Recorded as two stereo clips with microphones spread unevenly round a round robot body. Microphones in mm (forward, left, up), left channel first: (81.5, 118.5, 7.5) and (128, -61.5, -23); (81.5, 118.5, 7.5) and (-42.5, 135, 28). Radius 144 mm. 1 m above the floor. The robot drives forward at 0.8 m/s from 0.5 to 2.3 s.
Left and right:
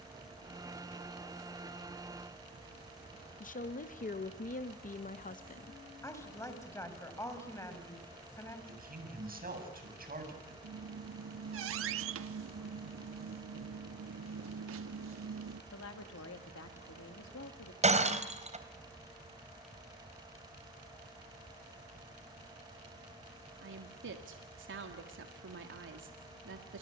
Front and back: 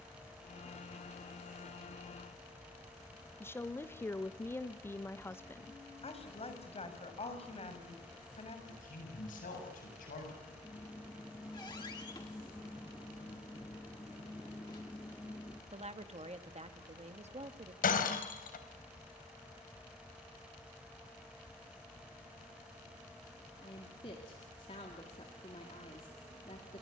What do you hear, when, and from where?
3.4 s a woman speaking: 55° left, 1.3 m
6.0 s a woman speaking: 30° left, 5.5 m
8.7 s a man speaking: 35° right, 7.5 m
10.6 s a squeak: 85° right, 0.8 m
15.7 s a woman speaking: 140° left, 2 m
17.8 s breaking glass: 20° right, 3 m
23.6 s a woman speaking: 70° right, 1.8 m